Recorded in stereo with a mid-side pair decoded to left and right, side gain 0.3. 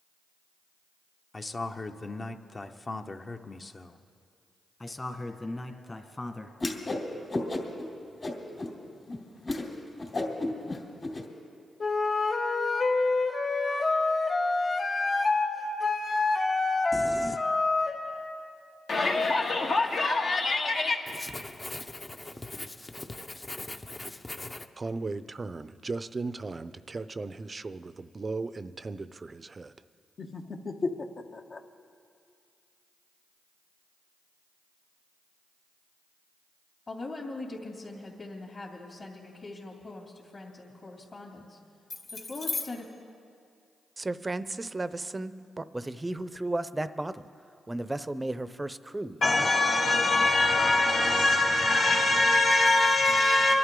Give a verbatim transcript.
I saw her the night thy father hurt me so. I saw her the night thy father. Conway turned just in time to catch on his shoulder the blow intended for his head. Although Emily Dickinson had been in the habit of sending occasional poems to friends and correspondents, the full extent of... Sir Francis Levison... Was it he who threw us that bottle when the vessel made her first cruise?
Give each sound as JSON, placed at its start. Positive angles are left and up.
{"t": 1.3, "sound": "a man speaking", "azimuth_deg": 35, "distance_m": 1.0}
{"t": 4.8, "sound": "a man speaking", "azimuth_deg": 25, "distance_m": 1.6}
{"t": 6.6, "sound": "a whoosh", "azimuth_deg": 45, "distance_m": 3.0}
{"t": 11.8, "sound": "a flute", "azimuth_deg": 60, "distance_m": 3.0}
{"t": 16.9, "sound": "crumpling", "azimuth_deg": 20, "distance_m": 0.6}
{"t": 18.9, "sound": "a shout", "azimuth_deg": 65, "distance_m": 1.8}
{"t": 21.1, "sound": "writing", "azimuth_deg": 25, "distance_m": 0.8}
{"t": 24.8, "sound": "a man speaking", "azimuth_deg": -40, "distance_m": 0.6}
{"t": 30.2, "sound": "laughter", "azimuth_deg": 55, "distance_m": 1.1}
{"t": 36.9, "sound": "a woman speaking", "azimuth_deg": 45, "distance_m": 2.5}
{"t": 41.9, "sound": "keys jangling", "azimuth_deg": 50, "distance_m": 2.5}
{"t": 44.0, "sound": "a woman speaking", "azimuth_deg": -30, "distance_m": 0.6}
{"t": 45.7, "sound": "a man speaking", "azimuth_deg": -20, "distance_m": 0.7}
{"t": 49.2, "sound": "a car horn", "azimuth_deg": 70, "distance_m": 3.0}